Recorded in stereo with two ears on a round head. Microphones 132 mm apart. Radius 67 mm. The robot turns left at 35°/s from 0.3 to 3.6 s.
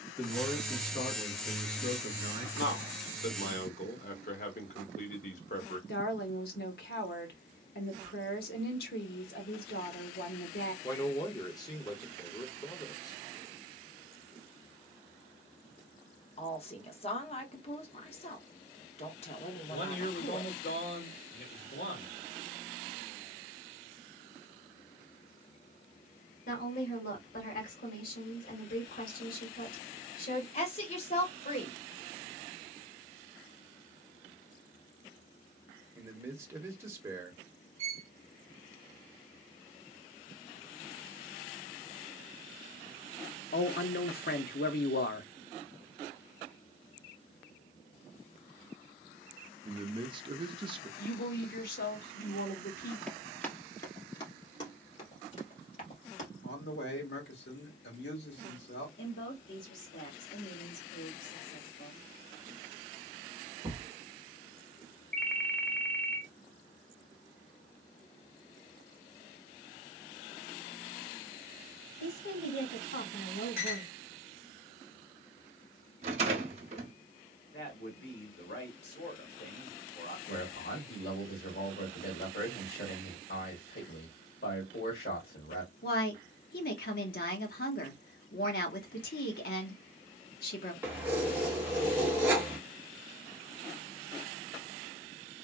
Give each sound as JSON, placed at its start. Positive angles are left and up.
{"t": 0.2, "sound": "a man speaking", "azimuth_deg": 175, "distance_m": 2.0}
{"t": 2.6, "sound": "a man speaking", "azimuth_deg": 90, "distance_m": 1.1}
{"t": 5.9, "sound": "a woman speaking", "side_deg": 75, "distance_m": 1.1}
{"t": 10.8, "sound": "a man speaking", "side_deg": 25, "distance_m": 0.9}
{"t": 16.4, "sound": "a woman speaking", "side_deg": 40, "distance_m": 0.9}
{"t": 19.7, "sound": "a man speaking", "side_deg": 80, "distance_m": 2.0}
{"t": 26.5, "sound": "a woman speaking", "side_deg": 65, "distance_m": 1.8}
{"t": 30.5, "sound": "a woman speaking", "side_deg": 45, "distance_m": 1.3}
{"t": 36.0, "sound": "a man speaking", "side_deg": -20, "distance_m": 1.0}
{"t": 37.8, "sound": "a violin", "side_deg": -50, "distance_m": 0.7}
{"t": 43.5, "sound": "a man speaking", "side_deg": 70, "distance_m": 0.7}
{"t": 49.6, "sound": "a man speaking", "side_deg": -30, "distance_m": 0.5}
{"t": 51.0, "sound": "a woman speaking", "side_deg": 65, "distance_m": 1.2}
{"t": 53.1, "sound": "running footsteps", "side_deg": 5, "distance_m": 1.5}
{"t": 56.4, "sound": "a man speaking", "side_deg": 85, "distance_m": 1.9}
{"t": 59.0, "sound": "a woman speaking", "side_deg": 70, "distance_m": 1.4}
{"t": 63.6, "sound": "a thud", "side_deg": -30, "distance_m": 1.0}
{"t": 65.1, "sound": "a ringtone", "side_deg": 5, "distance_m": 0.6}
{"t": 72.0, "sound": "a woman speaking", "side_deg": 75, "distance_m": 1.9}
{"t": 73.6, "sound": "a clink", "side_deg": 70, "distance_m": 2.0}
{"t": 76.0, "sound": "a rattle", "side_deg": -45, "distance_m": 0.9}
{"t": 77.5, "sound": "a man speaking", "side_deg": 85, "distance_m": 2.0}
{"t": 80.3, "sound": "a man speaking", "side_deg": 65, "distance_m": 1.8}
{"t": 85.8, "sound": "a woman speaking", "side_deg": 70, "distance_m": 1.2}
{"t": 90.8, "sound": "keys jangling", "side_deg": -15, "distance_m": 0.9}